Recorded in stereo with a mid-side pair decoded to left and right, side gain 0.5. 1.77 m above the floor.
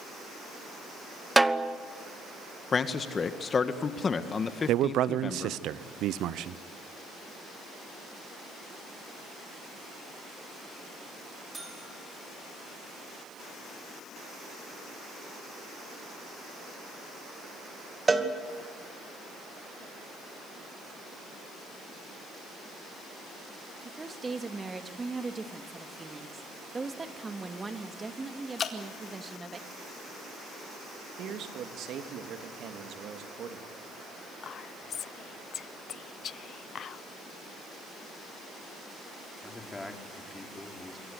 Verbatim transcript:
Francis Drake started from Plymouth on the fifteenth They were brother November. and sister, these Martian. The first days of marriage bring out a different set of feelings. Those that come when one has definitely obtained possession of it. Fears for the safety of their companions arose accordingly. Are listening to D J out. In fact, the people whose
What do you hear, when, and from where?
1.4 s a snare drum: 10° right, 1.1 m
2.7 s a man speaking: 35° left, 1.8 m
4.7 s a man speaking: 70° right, 0.9 m
11.5 s a buzzer: 15° right, 4.5 m
18.1 s a cowbell: 20° right, 2.5 m
23.9 s a woman speaking: 25° right, 2.5 m
28.6 s dripping: 50° left, 2 m
31.2 s a man speaking: 65° right, 2.5 m
34.4 s whispering: 50° left, 0.6 m
39.4 s a man speaking: 15° left, 4 m